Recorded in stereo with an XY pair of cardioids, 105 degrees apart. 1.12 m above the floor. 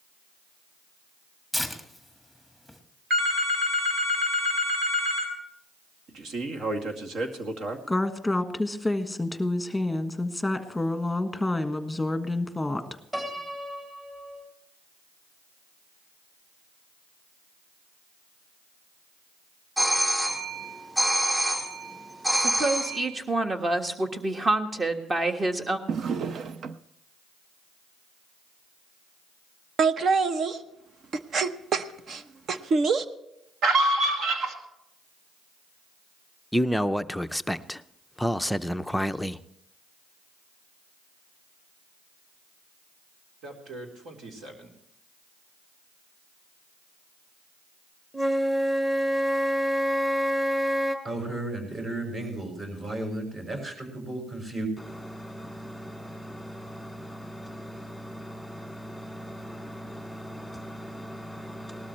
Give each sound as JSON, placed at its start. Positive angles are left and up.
{"t": 1.5, "sound": "tearing paper", "azimuth_deg": -5, "distance_m": 1.8}
{"t": 3.1, "sound": "a phone ringing", "azimuth_deg": -65, "distance_m": 3.0}
{"t": 6.1, "sound": "a man speaking", "azimuth_deg": -65, "distance_m": 2.0}
{"t": 7.9, "sound": "a woman speaking", "azimuth_deg": 10, "distance_m": 1.4}
{"t": 13.1, "sound": "a piano", "azimuth_deg": -20, "distance_m": 3.0}
{"t": 19.8, "sound": "a doorbell", "azimuth_deg": -5, "distance_m": 5.0}
{"t": 22.4, "sound": "a woman speaking", "azimuth_deg": -30, "distance_m": 1.6}
{"t": 25.9, "sound": "a drawer", "azimuth_deg": -55, "distance_m": 0.7}
{"t": 29.8, "sound": "laughter", "azimuth_deg": -50, "distance_m": 0.9}
{"t": 33.6, "sound": "a scream", "azimuth_deg": -70, "distance_m": 2.0}
{"t": 36.5, "sound": "a man speaking", "azimuth_deg": 5, "distance_m": 0.5}
{"t": 43.4, "sound": "a man speaking", "azimuth_deg": -70, "distance_m": 3.5}
{"t": 48.1, "sound": "a flute", "azimuth_deg": -15, "distance_m": 1.7}
{"t": 51.0, "sound": "a man speaking", "azimuth_deg": -40, "distance_m": 5.5}
{"t": 54.8, "sound": "a microwave", "azimuth_deg": 0, "distance_m": 2.0}